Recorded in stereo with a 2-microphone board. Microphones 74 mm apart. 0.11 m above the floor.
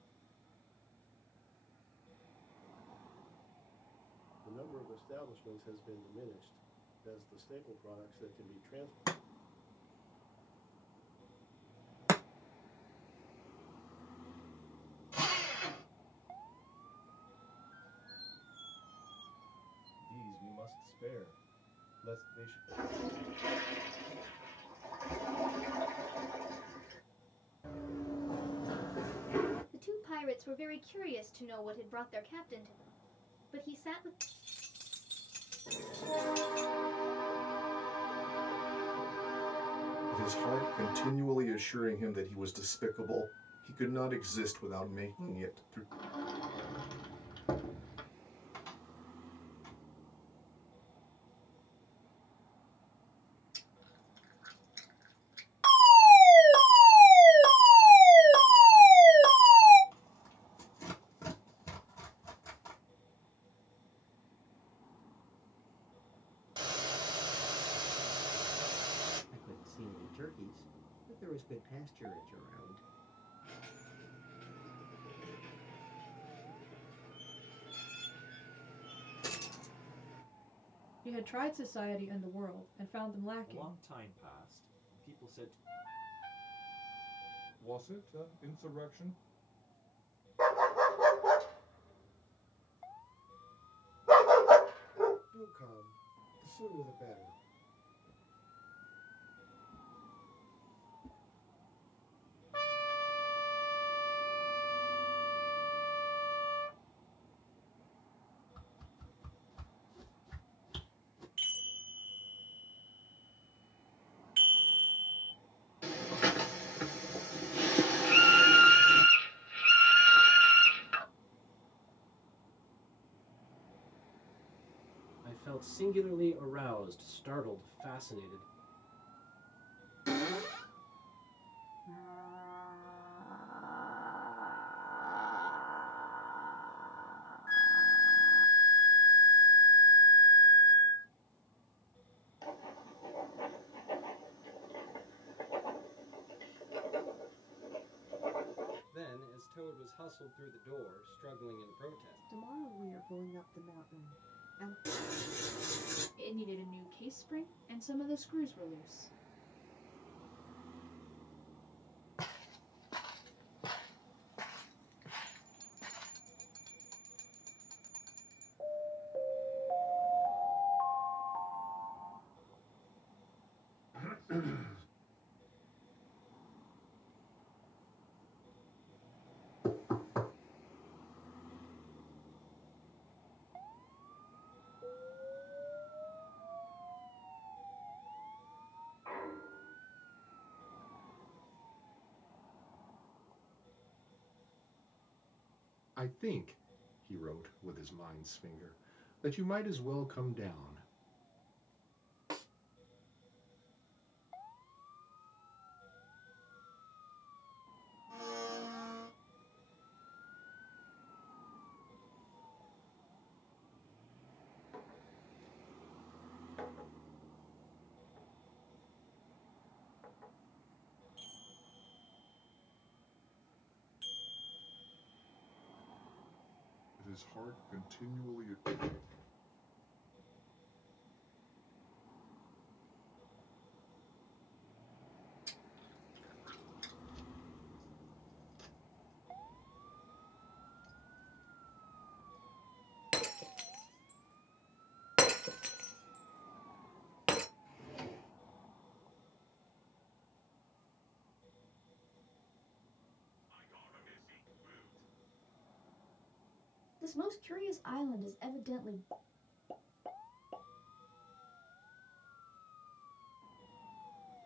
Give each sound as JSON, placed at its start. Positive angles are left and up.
{"t": 4.5, "sound": "a man speaking", "side_deg": -5, "distance_m": 1.4}
{"t": 9.1, "sound": "chopping", "side_deg": 45, "distance_m": 2.0}
{"t": 12.1, "sound": "chopping", "side_deg": -40, "distance_m": 0.5}
{"t": 15.1, "sound": "a drill", "side_deg": 25, "distance_m": 2.5}
{"t": 17.7, "sound": "a squeak", "side_deg": 0, "distance_m": 1.5}
{"t": 20.0, "sound": "a man speaking", "side_deg": 45, "distance_m": 2.0}
{"t": 22.7, "sound": "a toilet flushing", "side_deg": -35, "distance_m": 1.1}
{"t": 27.6, "sound": "running footsteps", "side_deg": 30, "distance_m": 0.9}
{"t": 29.7, "sound": "a woman speaking", "side_deg": 15, "distance_m": 2.0}
{"t": 34.2, "sound": "keys jangling", "side_deg": 15, "distance_m": 1.9}
{"t": 35.7, "sound": "a bell", "side_deg": 70, "distance_m": 0.8}
{"t": 40.1, "sound": "a man speaking", "side_deg": 25, "distance_m": 1.9}
{"t": 45.9, "sound": "a sliding door", "side_deg": 75, "distance_m": 0.7}
{"t": 48.5, "sound": "a cupboard door", "side_deg": 40, "distance_m": 2.0}
{"t": 53.5, "sound": "chewing", "side_deg": -35, "distance_m": 1.5}
{"t": 55.6, "sound": "a fire alarm", "side_deg": 20, "distance_m": 2.0}
{"t": 59.9, "sound": "tearing paper", "side_deg": 35, "distance_m": 1.5}
{"t": 66.6, "sound": "a hiss", "side_deg": -70, "distance_m": 1.0}
{"t": 69.3, "sound": "a man speaking", "side_deg": 0, "distance_m": 1.5}
{"t": 73.4, "sound": "a squeak", "side_deg": 15, "distance_m": 1.3}
{"t": 79.2, "sound": "a dropped coin", "side_deg": 50, "distance_m": 1.0}
{"t": 81.0, "sound": "a woman speaking", "side_deg": 25, "distance_m": 1.7}
{"t": 83.5, "sound": "a man speaking", "side_deg": -20, "distance_m": 1.6}
{"t": 85.7, "sound": "a trumpet", "side_deg": 65, "distance_m": 1.2}
{"t": 87.6, "sound": "a man speaking", "side_deg": 30, "distance_m": 1.6}
{"t": 90.4, "sound": "a dog barking", "side_deg": 10, "distance_m": 1.5}
{"t": 95.3, "sound": "a man speaking", "side_deg": 30, "distance_m": 2.0}
{"t": 98.1, "sound": "a whoosh", "side_deg": 50, "distance_m": 0.9}
{"t": 102.5, "sound": "a trumpet", "side_deg": 60, "distance_m": 1.4}
{"t": 108.6, "sound": "a whoosh", "side_deg": 0, "distance_m": 1.2}
{"t": 111.4, "sound": "a chime", "side_deg": 10, "distance_m": 2.0}
{"t": 115.8, "sound": "breathing", "side_deg": 20, "distance_m": 1.6}
{"t": 118.0, "sound": "a scream", "side_deg": 20, "distance_m": 1.4}
{"t": 125.2, "sound": "a man speaking", "side_deg": -20, "distance_m": 1.6}
{"t": 130.1, "sound": "a cupboard door", "side_deg": 40, "distance_m": 2.0}
{"t": 131.9, "sound": "frying", "side_deg": 55, "distance_m": 0.6}
{"t": 137.5, "sound": "a flute", "side_deg": 35, "distance_m": 0.9}
{"t": 142.4, "sound": "writing", "side_deg": 65, "distance_m": 0.6}
{"t": 148.9, "sound": "a man speaking", "side_deg": 5, "distance_m": 1.8}
{"t": 152.3, "sound": "a woman speaking", "side_deg": 15, "distance_m": 1.7}
{"t": 154.8, "sound": "scissors", "side_deg": 30, "distance_m": 1.2}
{"t": 156.2, "sound": "a woman speaking", "side_deg": 35, "distance_m": 2.0}
{"t": 162.2, "sound": "footsteps", "side_deg": 45, "distance_m": 0.9}
{"t": 165.3, "sound": "a bell", "side_deg": -60, "distance_m": 0.6}
{"t": 168.6, "sound": "an alarm", "side_deg": -25, "distance_m": 0.8}
{"t": 173.9, "sound": "throat clearing", "side_deg": 20, "distance_m": 1.7}
{"t": 179.6, "sound": "knocking", "side_deg": 40, "distance_m": 2.0}
{"t": 184.8, "sound": "an explosion", "side_deg": -10, "distance_m": 1.2}
{"t": 189.1, "sound": "a clunk", "side_deg": 55, "distance_m": 1.3}
{"t": 196.0, "sound": "a man speaking", "side_deg": 15, "distance_m": 1.3}
{"t": 202.3, "sound": "a snare drum", "side_deg": -60, "distance_m": 0.7}
{"t": 208.1, "sound": "a blender", "side_deg": -35, "distance_m": 0.7}
{"t": 214.7, "sound": "a clink", "side_deg": 5, "distance_m": 0.8}
{"t": 221.2, "sound": "a chime", "side_deg": 0, "distance_m": 2.0}
{"t": 227.0, "sound": "a man speaking", "side_deg": 5, "distance_m": 1.5}
{"t": 228.7, "sound": "a thud", "side_deg": 35, "distance_m": 0.8}
{"t": 235.5, "sound": "chewing", "side_deg": -30, "distance_m": 1.6}
{"t": 237.0, "sound": "keys jangling", "side_deg": -5, "distance_m": 0.9}
{"t": 243.1, "sound": "breaking glass", "side_deg": -15, "distance_m": 0.7}
{"t": 247.7, "sound": "a drawer", "side_deg": 5, "distance_m": 1.3}
{"t": 253.5, "sound": "whispering", "side_deg": -30, "distance_m": 1.3}
{"t": 257.0, "sound": "a woman speaking", "side_deg": 35, "distance_m": 1.5}
{"t": 259.1, "sound": "a pop", "side_deg": -10, "distance_m": 0.9}